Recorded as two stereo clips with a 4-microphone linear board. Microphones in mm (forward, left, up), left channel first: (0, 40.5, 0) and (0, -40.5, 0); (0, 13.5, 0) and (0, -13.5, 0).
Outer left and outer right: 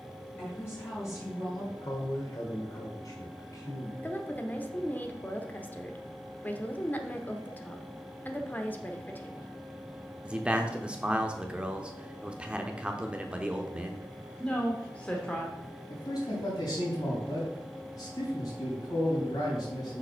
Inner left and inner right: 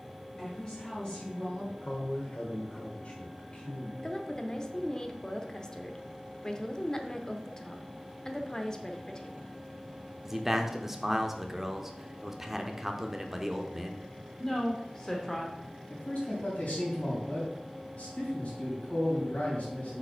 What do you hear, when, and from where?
0.4 s a woman speaking: 25° left (ahead or behind), 3.5 m; by 1.7 s 45° left (ahead or behind), 3.5 m
1.8 s a man speaking: 45° left (ahead or behind), 1.2 m
4.0 s a woman speaking: 20° left (ahead or behind), 0.8 m
10.2 s a man speaking: 15° right (ahead or behind), 0.7 m
14.4 s a woman speaking: 15° left (ahead or behind), 0.9 m
15.9 s a man speaking: 45° left (ahead or behind), 3 m